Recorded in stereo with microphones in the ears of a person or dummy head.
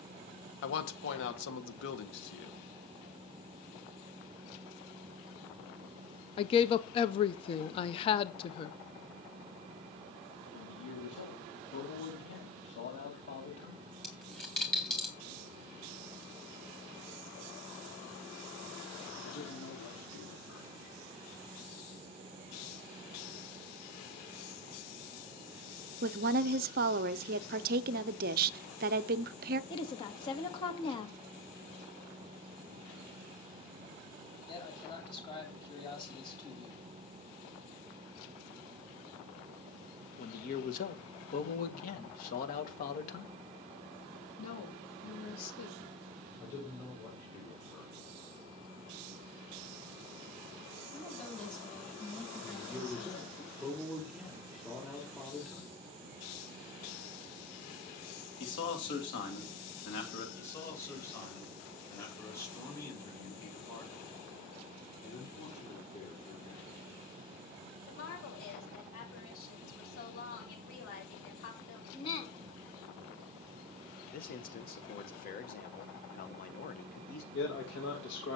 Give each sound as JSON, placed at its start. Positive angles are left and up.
{"t": 0.6, "sound": "a man speaking", "side_deg": 75, "distance_m": 1.7}
{"t": 6.4, "sound": "a woman speaking", "side_deg": 25, "distance_m": 0.5}
{"t": 10.5, "sound": "a man speaking", "side_deg": 35, "distance_m": 8.0}
{"t": 14.0, "sound": "a dropped coin", "side_deg": 10, "distance_m": 2.5}
{"t": 19.2, "sound": "a man speaking", "side_deg": 80, "distance_m": 3.5}
{"t": 26.0, "sound": "a woman speaking", "side_deg": -40, "distance_m": 0.5}
{"t": 29.7, "sound": "a woman speaking", "side_deg": 35, "distance_m": 1.2}
{"t": 34.5, "sound": "a man speaking", "side_deg": 30, "distance_m": 9.0}
{"t": 40.2, "sound": "a man speaking", "side_deg": 55, "distance_m": 1.8}
{"t": 44.4, "sound": "a woman speaking", "side_deg": 80, "distance_m": 2.5}
{"t": 46.4, "sound": "a man speaking", "side_deg": 15, "distance_m": 5.0}
{"t": 50.9, "sound": "a woman speaking", "side_deg": 10, "distance_m": 5.5}
{"t": 52.4, "sound": "a man speaking", "side_deg": 0, "distance_m": 4.0}
{"t": 58.4, "sound": "a man speaking", "side_deg": 55, "distance_m": 3.0}
{"t": 60.4, "sound": "a man speaking", "side_deg": 25, "distance_m": 6.5}
{"t": 65.0, "sound": "a man speaking", "side_deg": 35, "distance_m": 4.0}
{"t": 67.9, "sound": "a woman speaking", "side_deg": 80, "distance_m": 4.5}
{"t": 71.9, "sound": "a woman speaking", "side_deg": 35, "distance_m": 1.9}
{"t": 74.1, "sound": "a man speaking", "side_deg": 40, "distance_m": 1.1}
{"t": 77.3, "sound": "a man speaking", "side_deg": 70, "distance_m": 1.8}